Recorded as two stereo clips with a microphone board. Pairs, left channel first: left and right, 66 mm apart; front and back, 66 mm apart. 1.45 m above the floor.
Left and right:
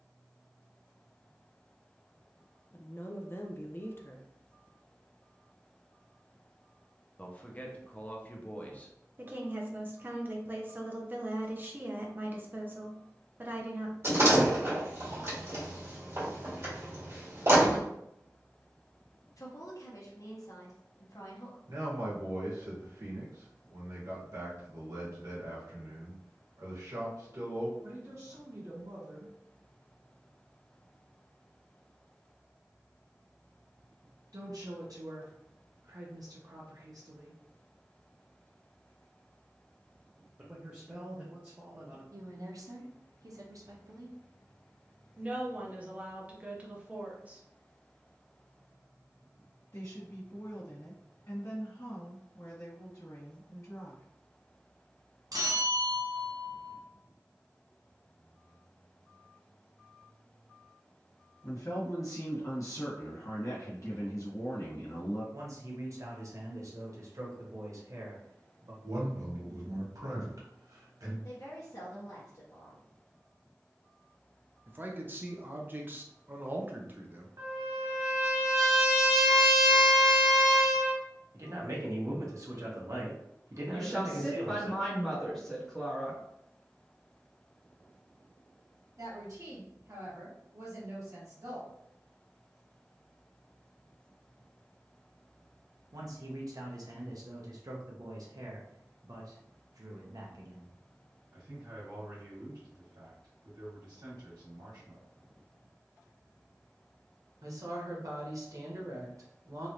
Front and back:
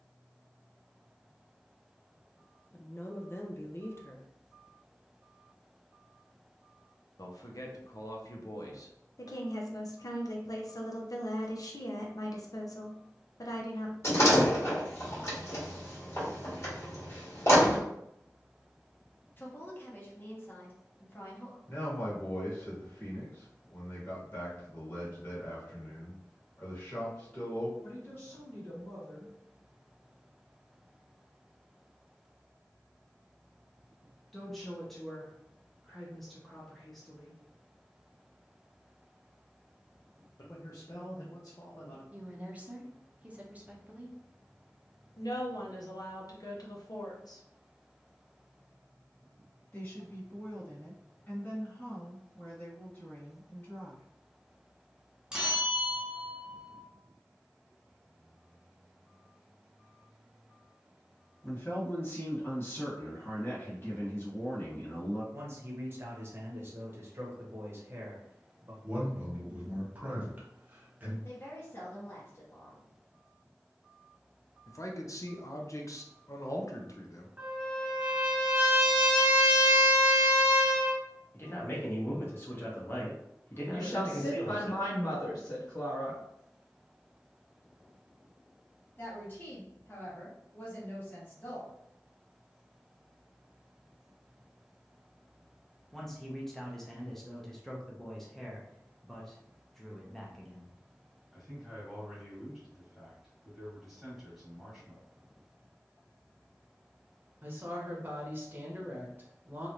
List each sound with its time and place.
2.7 s a woman speaking: 40° left, 0.5 m
7.2 s a man speaking: 25° left, 0.7 m
9.2 s a woman speaking: 30° right, 0.7 m
14.0 s a door slam: 45° right, 1.6 m
19.4 s a woman speaking: 60° left, 1.0 m
21.7 s a man speaking: 60° right, 1.4 m
27.8 s a man speaking: 50° right, 1.7 m
34.3 s a woman speaking: 85° right, 0.7 m
40.4 s a man speaking: 30° right, 0.7 m
42.1 s a woman speaking: 110° right, 0.8 m
45.2 s a woman speaking: 20° right, 0.8 m
49.7 s a woman speaking: 55° left, 1.7 m
55.3 s a bell: 100° right, 0.8 m
61.4 s a man speaking: 55° left, 1.7 m
65.3 s a man speaking: 125° right, 1.0 m
68.8 s a man speaking: 115° right, 1.4 m
71.2 s a woman speaking: 60° left, 0.9 m
74.7 s a man speaking: 35° right, 0.6 m
77.4 s a trumpet: 115° right, 1.4 m
81.3 s a man speaking: 55° right, 1.1 m
83.7 s a woman speaking: 5° left, 1.0 m
89.0 s a woman speaking: 60° right, 1.6 m
95.9 s a man speaking: 85° right, 0.8 m
101.3 s a man speaking: 90° right, 1.5 m
107.4 s a woman speaking: 120° right, 1.1 m